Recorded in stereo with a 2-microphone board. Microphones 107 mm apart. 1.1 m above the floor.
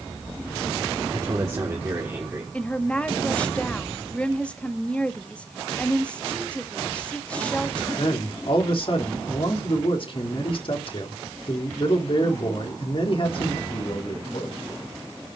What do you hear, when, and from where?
1.1 s a man speaking: 35° right (ahead or behind), 3 m; by 2.4 s 20° right (ahead or behind), 3 m
2.5 s a woman speaking: 10° left (ahead or behind), 1.7 m
8.0 s a man speaking: 55° left (ahead or behind), 3 m
13.7 s a man speaking: 90° left, 8.5 m